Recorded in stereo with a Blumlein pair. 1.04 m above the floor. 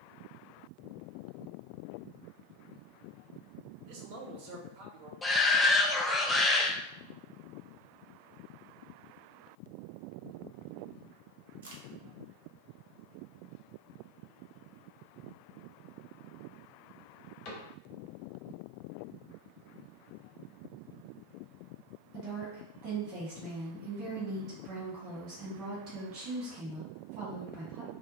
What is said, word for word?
This alone will serve the copyright. A dark, thin-faced man in very neat brown clothes and broad-toed shoes came up, followed by Putt.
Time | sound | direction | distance
3.9 | a man speaking | 45° right | 0.6 m
5.2 | a shout | 10° left | 0.5 m
11.6 | a crack | 60° right | 0.6 m
17.4 | a cupboard door | 40° left | 1.0 m
22.1 | a woman speaking | 40° right | 1.3 m